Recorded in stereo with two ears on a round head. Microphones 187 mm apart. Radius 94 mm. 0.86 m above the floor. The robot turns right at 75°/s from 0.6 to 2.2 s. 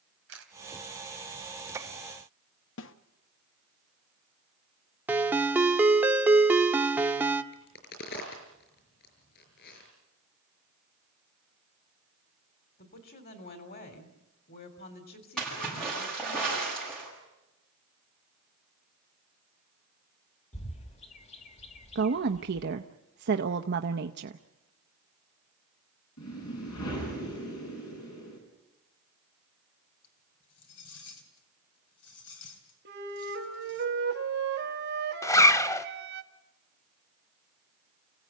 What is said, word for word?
The butcher then went away, whereupon the gypsy Go on, Peter, said Old Mother Nature.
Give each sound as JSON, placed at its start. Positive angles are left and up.
{"t": 0.3, "sound": "a camera shutter", "side_deg": -65, "distance_m": 2.5}
{"t": 2.8, "sound": "a snare drum", "side_deg": 65, "distance_m": 0.9}
{"t": 5.1, "sound": "a ringtone", "side_deg": -10, "distance_m": 0.9}
{"t": 7.5, "sound": "a crack", "side_deg": 55, "distance_m": 5.5}
{"t": 12.8, "sound": "a woman speaking", "side_deg": 50, "distance_m": 3.0}
{"t": 15.4, "sound": "a splash", "side_deg": 5, "distance_m": 9.0}
{"t": 20.5, "sound": "a bird", "side_deg": 30, "distance_m": 1.1}
{"t": 21.9, "sound": "a woman speaking", "side_deg": -55, "distance_m": 0.9}
{"t": 26.2, "sound": "a whoosh", "side_deg": 85, "distance_m": 7.5}
{"t": 30.0, "sound": "cutlery clinking", "side_deg": 80, "distance_m": 3.0}
{"t": 32.9, "sound": "a flute", "side_deg": -55, "distance_m": 1.9}
{"t": 35.2, "sound": "a zipper", "side_deg": 15, "distance_m": 0.7}